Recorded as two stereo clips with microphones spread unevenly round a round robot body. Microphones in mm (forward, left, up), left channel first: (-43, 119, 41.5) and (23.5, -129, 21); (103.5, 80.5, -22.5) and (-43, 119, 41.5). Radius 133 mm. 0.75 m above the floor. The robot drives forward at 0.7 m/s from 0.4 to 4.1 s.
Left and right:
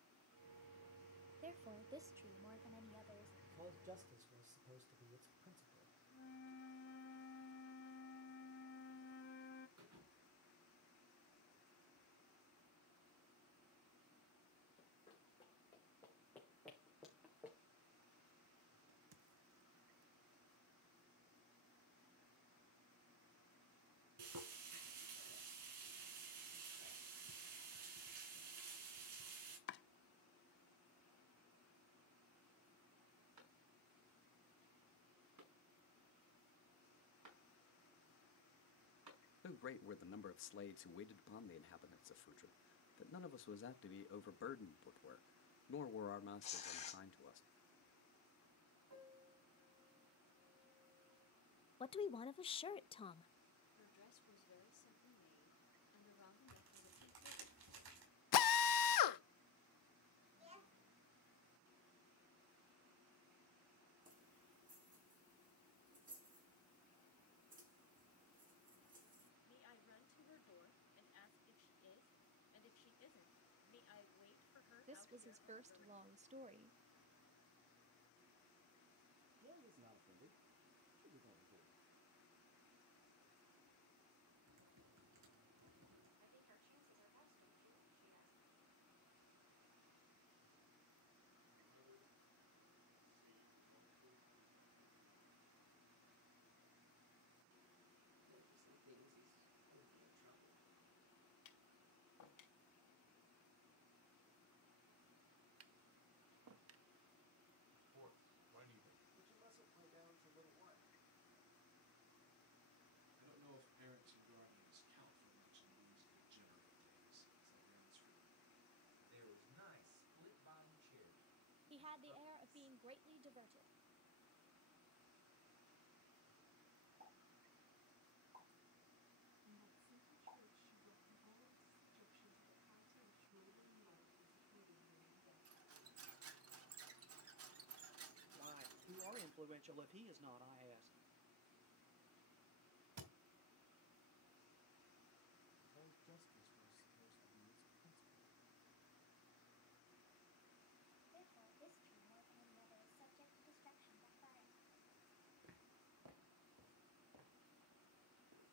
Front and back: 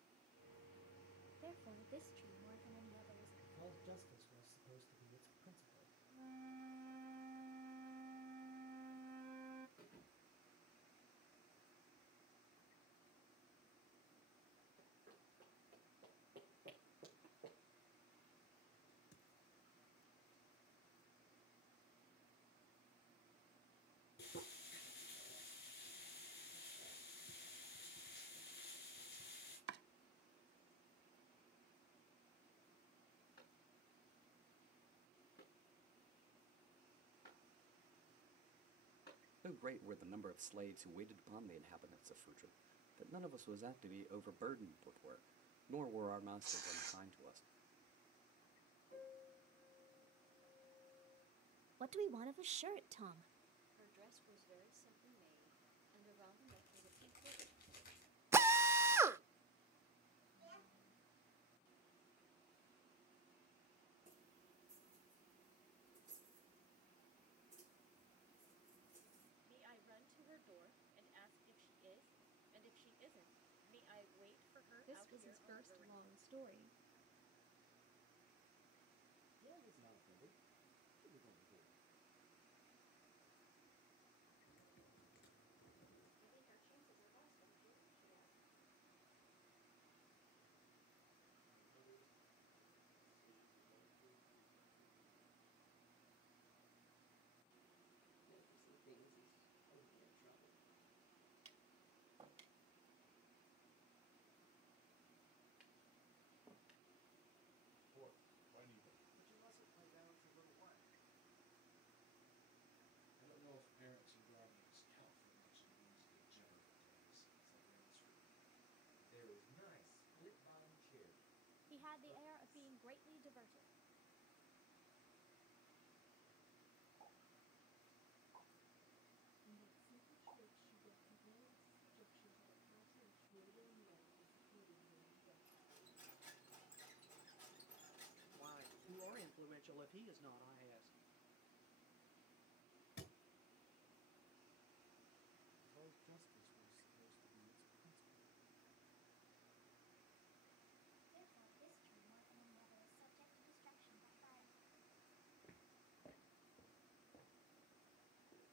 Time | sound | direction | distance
1.4 | a woman speaking | 90° right | 0.5 m
3.4 | a man speaking | 130° right | 3 m
6.1 | a flute | 150° left | 1.5 m
9.8 | a thud | 105° right | 4.5 m
14.8 | running footsteps | 170° left | 3 m
18.9 | a crack | 65° right | 1.6 m
24.2 | frying | 50° right | 6 m
29.7 | chopping | 150° left | 0.6 m
33.4 | a clap | 90° right | 6.5 m
39.4 | a man speaking | 125° left | 1.1 m
46.4 | tearing paper | 170° left | 2 m
48.9 | a piano | 60° right | 7 m
51.8 | a woman speaking | 145° left | 0.5 m
53.8 | a woman speaking | 135° left | 2.5 m
56.5 | tearing paper | 55° right | 6.5 m
58.3 | a drill | 95° left | 0.8 m
60.3 | a child speaking | 140° right | 1.5 m
64.0 | keys jangling | 135° right | 4 m
69.5 | a woman speaking | 125° left | 1.7 m
74.9 | a woman speaking | 130° right | 0.8 m
79.4 | a man speaking | 130° right | 1.4 m
84.5 | typing on a keyboard | 50° right | 6.5 m
86.2 | a woman speaking | 70° right | 3.5 m
91.5 | a man speaking | 55° right | 7 m
98.2 | a man speaking | 55° right | 7.5 m
101.5 | tapping | 115° left | 3.5 m
105.6 | tapping | 100° right | 0.7 m
107.7 | a man speaking | 115° right | 4 m
109.2 | a man speaking | 140° right | 4 m
113.2 | a man speaking | 80° right | 8.5 m
119.0 | a man speaking | 60° right | 4 m
121.7 | a woman speaking | 75° right | 0.5 m
127.0 | a pop | 130° right | 4.5 m
129.4 | a woman speaking | 60° right | 6.5 m
135.4 | cutlery clinking | 110° right | 1.2 m
138.3 | a man speaking | 130° right | 1.1 m
143.0 | a thud | 40° right | 2.0 m
145.6 | a man speaking | 150° left | 1.4 m
151.1 | a woman speaking | straight behind | 5 m
155.4 | footsteps | 115° right | 1.8 m